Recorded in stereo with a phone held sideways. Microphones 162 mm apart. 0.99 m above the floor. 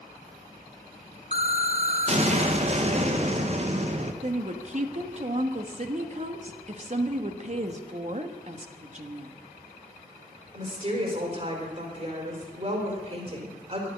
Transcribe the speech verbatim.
Then he would keep him till Uncle Sidney comes? If somebody would pay his board? Asked Virginia. Mysterious old tiger, thought the Iris, well worth painting. Ugly.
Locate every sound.
1.3 s an explosion: 45° right (ahead or behind), 1.1 m
4.2 s a woman speaking: 45° right (ahead or behind), 1.3 m
10.5 s a woman speaking: 40° right (ahead or behind), 4 m